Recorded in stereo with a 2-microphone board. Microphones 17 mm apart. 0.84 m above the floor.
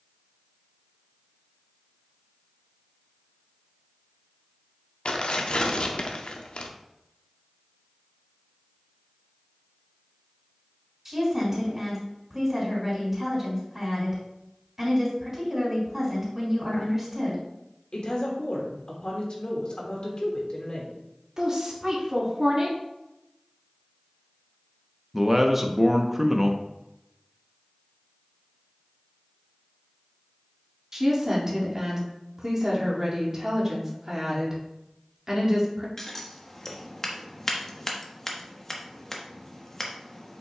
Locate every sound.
5.0 s tearing paper: 75° left (ahead or behind), 0.8 m
11.1 s a woman speaking: 25° right (ahead or behind), 3.5 m
17.9 s a woman speaking: 60° left (ahead or behind), 1.9 m
21.4 s a woman speaking: 30° right (ahead or behind), 1.8 m
25.1 s a man speaking: 15° right (ahead or behind), 0.8 m
30.9 s a woman speaking: 25° right (ahead or behind), 2 m
36.0 s scissors: 20° left (ahead or behind), 1.1 m